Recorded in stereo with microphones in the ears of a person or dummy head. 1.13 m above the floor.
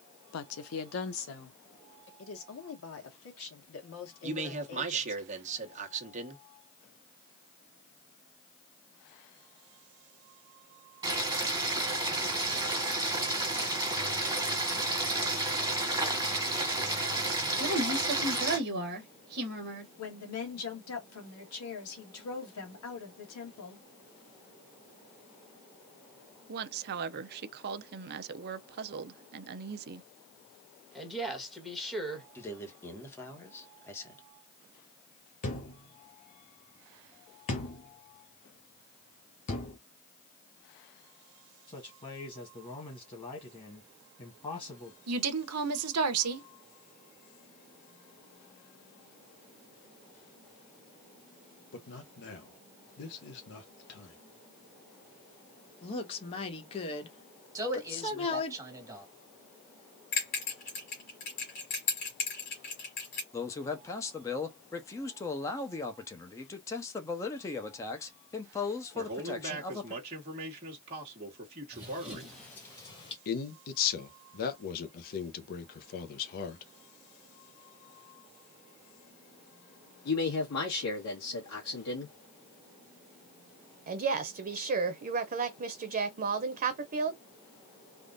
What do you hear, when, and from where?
0.3 s a woman speaking: 75° left (ahead or behind), 0.6 m; by 2.1 s 65° left (ahead or behind), 1.7 m
2.2 s a woman speaking: 65° left (ahead or behind), 1.5 m
4.2 s a man speaking: 35° right (ahead or behind), 1.2 m
11.0 s boiling: 20° right (ahead or behind), 2.0 m
17.6 s a woman speaking: 50° right (ahead or behind), 1.3 m
20.0 s a woman speaking: 75° left (ahead or behind), 1.8 m
26.5 s a woman speaking: 50° right (ahead or behind), 0.5 m
30.9 s a woman speaking: centre (ahead or behind), 1.3 m
32.4 s a man speaking: 10° left (ahead or behind), 1.1 m
35.4 s a thud: 30° left (ahead or behind), 0.7 m
41.7 s a man speaking: 25° left (ahead or behind), 1.1 m
45.1 s a woman speaking: 80° right, 0.8 m
51.7 s a man speaking: 60° left (ahead or behind), 0.8 m
55.8 s a woman speaking: 30° left (ahead or behind), 1.1 m
57.5 s a man speaking: 15° right (ahead or behind), 1.9 m
60.1 s a bell: 45° left (ahead or behind), 1.5 m
63.3 s a man speaking: 15° left (ahead or behind), 0.7 m
68.9 s a man speaking: 30° right (ahead or behind), 1.3 m
71.7 s running footsteps: 15° right (ahead or behind), 2 m; by 73.2 s 30° left (ahead or behind), 1.6 m
73.2 s a man speaking: 50° left (ahead or behind), 0.7 m
80.0 s a man speaking: 85° left, 1.4 m
83.9 s a woman speaking: 45° right (ahead or behind), 0.5 m